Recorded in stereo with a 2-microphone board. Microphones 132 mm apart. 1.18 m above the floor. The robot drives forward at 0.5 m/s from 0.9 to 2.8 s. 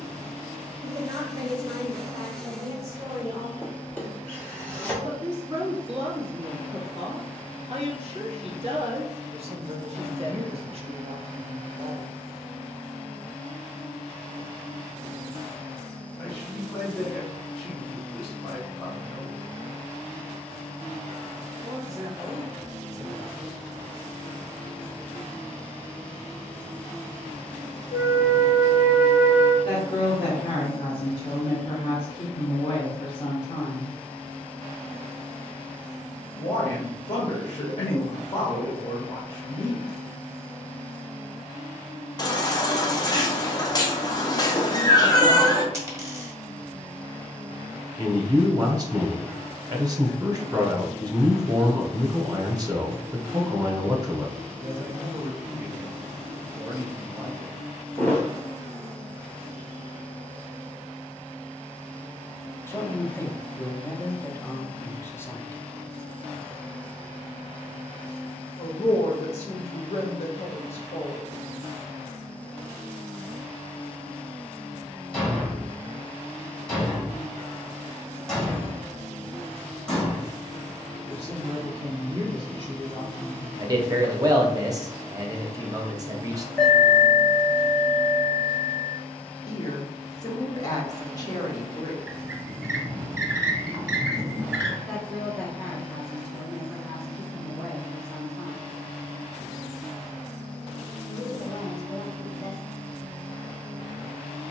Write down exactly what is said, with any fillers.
You cannot play time with passion. You have story already. But Miss Rose loves being papa. I am sure she does. It seems like she's been here since she was about nine months old. I should be glad to have treated you at least five pound note. For example, that girl had advertising and perhaps keep him away for some time. Why in thunder should anyone follow or watch me? In the year last named, Edison first brought out his new form of nickel-iron cell, the chalcoline electrolyte. Yet I never repeated him, or anything like it. Children think you'll never get on in society. A roar that seemed to rend the heavens followed me. Your son never came near to since she was about nine. I did fairly well in this, and in a few moments had reached the... Here, food acts of charity for... That girl that Harry hasn't told may perhaps keep him away for some time. Elizabeth Lane is going through testing.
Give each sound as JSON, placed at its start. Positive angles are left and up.
{"t": 0.8, "sound": "a woman speaking", "side_deg": -35, "distance_m": 1.0}
{"t": 3.6, "sound": "a drawer", "side_deg": 15, "distance_m": 1.3}
{"t": 5.0, "sound": "a woman speaking", "side_deg": -45, "distance_m": 1.6}
{"t": 9.3, "sound": "a woman speaking", "side_deg": -45, "distance_m": 0.9}
{"t": 16.1, "sound": "a man speaking", "side_deg": 10, "distance_m": 1.2}
{"t": 21.6, "sound": "a man speaking", "side_deg": -25, "distance_m": 1.7}
{"t": 27.9, "sound": "a flute", "side_deg": 70, "distance_m": 1.4}
{"t": 29.6, "sound": "a woman speaking", "side_deg": 35, "distance_m": 1.0}
{"t": 36.4, "sound": "a man speaking", "side_deg": 55, "distance_m": 1.3}
{"t": 42.2, "sound": "a baby crying", "side_deg": 30, "distance_m": 0.7}
{"t": 45.7, "sound": "a dropped coin", "side_deg": -20, "distance_m": 1.4}
{"t": 48.0, "sound": "a man speaking", "side_deg": -30, "distance_m": 0.6}
{"t": 54.6, "sound": "a man speaking", "side_deg": -20, "distance_m": 0.8}
{"t": 58.0, "sound": "a thud", "side_deg": 15, "distance_m": 1.3}
{"t": 62.7, "sound": "a man speaking", "side_deg": 20, "distance_m": 0.8}
{"t": 68.6, "sound": "a woman speaking", "side_deg": 50, "distance_m": 1.3}
{"t": 75.1, "sound": "a thud", "side_deg": 5, "distance_m": 2.0}
{"t": 81.1, "sound": "a woman speaking", "side_deg": -35, "distance_m": 1.8}
{"t": 83.6, "sound": "a man speaking", "side_deg": -30, "distance_m": 0.7}
{"t": 86.6, "sound": "an alarm", "side_deg": 5, "distance_m": 1.0}
{"t": 89.5, "sound": "a woman speaking", "side_deg": 30, "distance_m": 1.2}
{"t": 92.1, "sound": "a squeak", "side_deg": -20, "distance_m": 1.1}
{"t": 94.9, "sound": "a woman speaking", "side_deg": 5, "distance_m": 1.9}
{"t": 101.0, "sound": "a woman speaking", "side_deg": 30, "distance_m": 1.2}